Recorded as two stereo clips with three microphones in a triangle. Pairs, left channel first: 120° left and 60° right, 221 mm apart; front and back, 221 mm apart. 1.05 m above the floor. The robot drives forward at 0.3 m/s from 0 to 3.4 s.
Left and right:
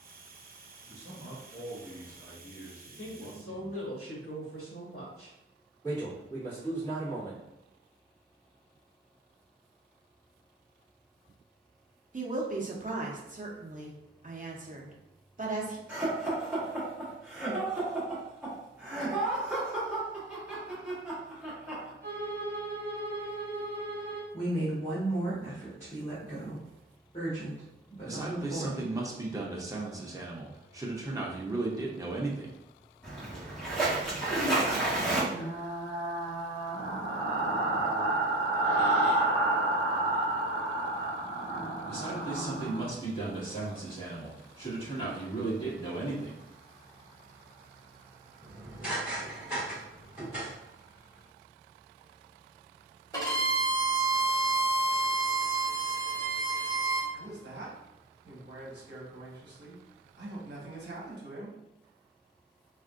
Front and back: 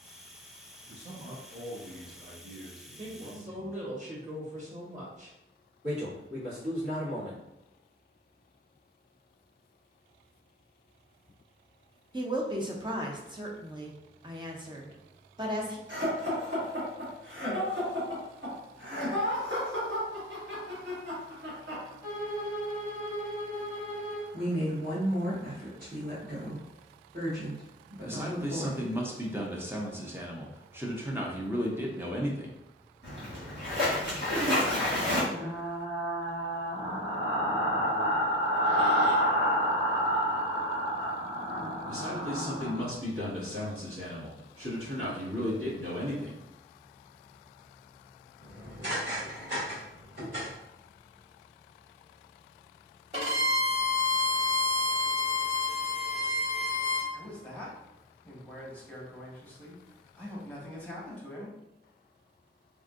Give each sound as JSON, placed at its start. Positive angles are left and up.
{"t": 0.9, "sound": "a man speaking", "azimuth_deg": -115, "distance_m": 1.1}
{"t": 2.9, "sound": "a woman speaking", "azimuth_deg": 120, "distance_m": 1.0}
{"t": 5.8, "sound": "a man speaking", "azimuth_deg": -160, "distance_m": 1.9}
{"t": 12.1, "sound": "a woman speaking", "azimuth_deg": -110, "distance_m": 0.6}
{"t": 15.9, "sound": "laughter", "azimuth_deg": -145, "distance_m": 1.3}
{"t": 22.0, "sound": "a violin", "azimuth_deg": -110, "distance_m": 1.2}
{"t": 24.3, "sound": "a woman speaking", "azimuth_deg": 165, "distance_m": 1.0}
{"t": 28.1, "sound": "a man speaking", "azimuth_deg": -110, "distance_m": 0.5}
{"t": 33.0, "sound": "a splash", "azimuth_deg": -150, "distance_m": 1.4}
{"t": 35.3, "sound": "frying", "azimuth_deg": 155, "distance_m": 1.3}
{"t": 41.9, "sound": "a man speaking", "azimuth_deg": -175, "distance_m": 1.4}
{"t": 48.4, "sound": "dishes clattering", "azimuth_deg": -140, "distance_m": 1.9}
{"t": 53.1, "sound": "a violin", "azimuth_deg": 170, "distance_m": 0.9}
{"t": 57.1, "sound": "a man speaking", "azimuth_deg": -80, "distance_m": 1.0}